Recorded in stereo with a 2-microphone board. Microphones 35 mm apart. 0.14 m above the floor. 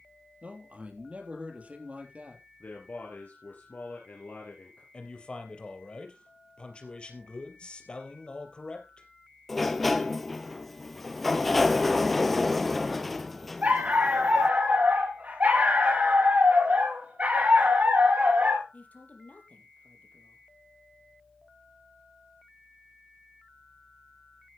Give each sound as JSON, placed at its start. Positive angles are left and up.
{"t": 0.4, "sound": "a man speaking", "side_deg": -40, "distance_m": 3.5}
{"t": 2.6, "sound": "a man speaking", "side_deg": 60, "distance_m": 2.5}
{"t": 4.9, "sound": "a man speaking", "side_deg": 30, "distance_m": 3.5}
{"t": 9.5, "sound": "a sliding door", "side_deg": 5, "distance_m": 0.8}
{"t": 13.6, "sound": "a dog barking", "side_deg": -55, "distance_m": 4.5}
{"t": 18.7, "sound": "a man speaking", "side_deg": 55, "distance_m": 3.5}